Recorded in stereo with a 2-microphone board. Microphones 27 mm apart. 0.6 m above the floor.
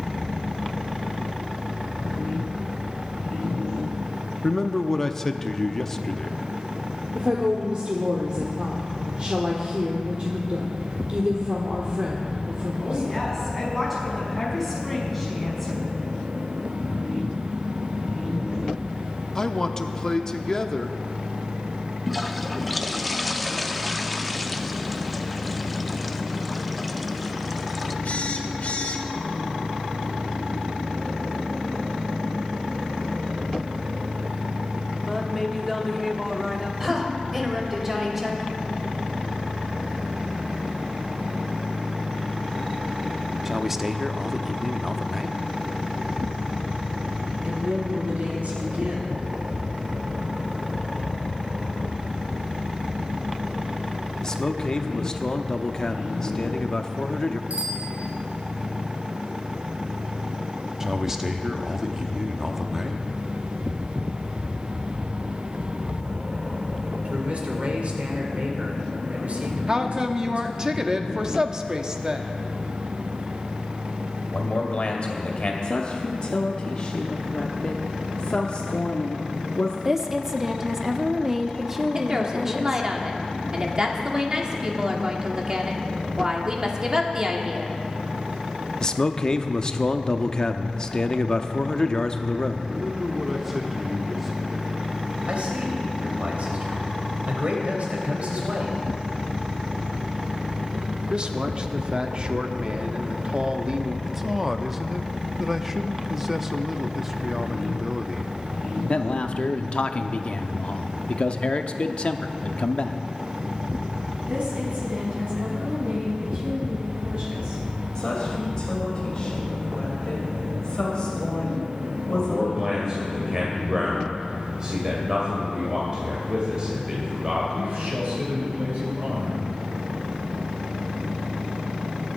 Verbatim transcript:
Remember what I said to you yesterday. If I go to Mister Lorry's at night, shall I hear what you have done, either from our friend or from us? Oh, yes, I watch for them every spring, she answered. I want to play together. But maybe they'll behave all right up. Ha! Interrupted Johnny Chuck. Shall we stay here all the evening and all the night? And when will the dance begin? The smoke came from a strong double cabin, standing about four hundred yards. Shall we stay here all the evening and all the night? Through Mister Ray's standard paper, I received... How come you aren't ticketed for subspace then? One more glance from the cannon. Such futility, she reflected, self-scorning. Was this incident has ever remained peculiar. It throws a new light on it. And if that's the way nice people are going to look at it, why, we must give up the idea. The smoke came from a strong double cabin, standing about four hundred yards from the road. Remember what I said to you yesterday. I see, replied Sister. A great ghost that comes this way. Just watch the fat, short man and the tall, lean... It's odd, isn't it, that I shouldn't possess a little histrionic ability. Then laughter and talking began in the hall, because Eric's good temper had come back. This incident has ever remained peculiarly precious. Such futility, she reflected, self-scorning. Was One glance at the camping ground to see that nothing that we ought to have with us had been forgotten. We shall sit in the place of honor.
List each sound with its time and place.
4.4 s a man speaking: 15° left (ahead or behind), 0.6 m
7.2 s a woman speaking: 45° right (ahead or behind), 1.4 m
12.8 s a woman speaking: centre (ahead or behind), 5 m
19.4 s a man speaking: 20° left (ahead or behind), 0.8 m
22.1 s a toilet flushing: 5° right (ahead or behind), 0.7 m
28.1 s a phone buzzing: 55° left (ahead or behind), 1.2 m
35.0 s a woman speaking: centre (ahead or behind), 1.3 m
36.8 s a woman speaking: 10° right (ahead or behind), 3 m
43.5 s a man speaking: 15° right (ahead or behind), 0.8 m
47.4 s a woman speaking: 80° right, 4.5 m
54.2 s a man speaking: 25° left (ahead or behind), 0.9 m
57.5 s a bicycle bell: 55° right (ahead or behind), 3.5 m
60.8 s a man speaking: 20° right (ahead or behind), 1.0 m
67.0 s a man speaking: 55° right (ahead or behind), 2.5 m
69.7 s a woman speaking: 25° right (ahead or behind), 0.9 m
74.3 s a man speaking: 45° left (ahead or behind), 2.5 m
75.6 s a woman speaking: 40° left (ahead or behind), 1.0 m
79.8 s a woman speaking: 15° right (ahead or behind), 1.0 m
81.9 s a woman speaking: 30° right (ahead or behind), 1.6 m
88.8 s a man speaking: 25° left (ahead or behind), 0.7 m
92.7 s a man speaking: 5° right (ahead or behind), 1.3 m
95.3 s a man speaking: 55° right (ahead or behind), 2.5 m
101.1 s a man speaking: 40° right (ahead or behind), 0.9 m
104.0 s a man speaking: 10° right (ahead or behind), 0.7 m
108.9 s a man speaking: 45° left (ahead or behind), 0.7 m
114.3 s a woman speaking: 60° right (ahead or behind), 4.5 m
118.0 s a woman speaking: 30° left (ahead or behind), 3 m
122.1 s a man speaking: 30° right (ahead or behind), 2.5 m
127.5 s a man speaking: 85° right, 6.5 m